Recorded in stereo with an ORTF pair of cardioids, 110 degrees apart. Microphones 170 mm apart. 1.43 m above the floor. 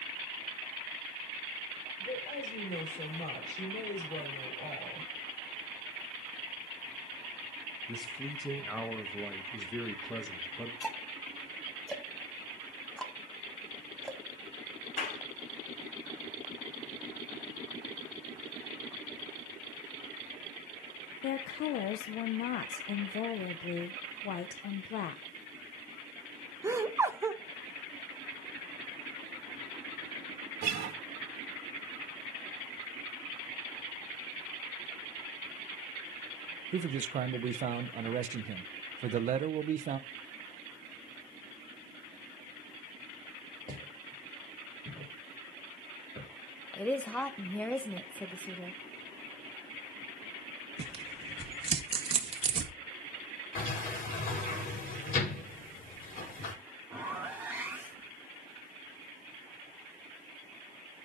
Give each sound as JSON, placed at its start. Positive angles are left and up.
{"t": 2.0, "sound": "a woman speaking", "azimuth_deg": 45, "distance_m": 4.0}
{"t": 7.9, "sound": "a man speaking", "azimuth_deg": 5, "distance_m": 1.2}
{"t": 10.8, "sound": "ticking", "azimuth_deg": 5, "distance_m": 1.8}
{"t": 15.0, "sound": "a clap", "azimuth_deg": 55, "distance_m": 3.0}
{"t": 21.2, "sound": "a woman speaking", "azimuth_deg": 70, "distance_m": 0.6}
{"t": 26.6, "sound": "laughter", "azimuth_deg": -15, "distance_m": 0.9}
{"t": 30.6, "sound": "a guitar", "azimuth_deg": -65, "distance_m": 1.5}
{"t": 36.7, "sound": "a man speaking", "azimuth_deg": -50, "distance_m": 0.7}
{"t": 43.7, "sound": "footsteps", "azimuth_deg": 30, "distance_m": 4.5}
{"t": 46.8, "sound": "a woman speaking", "azimuth_deg": 10, "distance_m": 0.9}
{"t": 50.8, "sound": "tearing paper", "azimuth_deg": -35, "distance_m": 1.7}
{"t": 53.5, "sound": "a sliding door", "azimuth_deg": 60, "distance_m": 3.5}
{"t": 56.9, "sound": "a zipper", "azimuth_deg": -10, "distance_m": 2.0}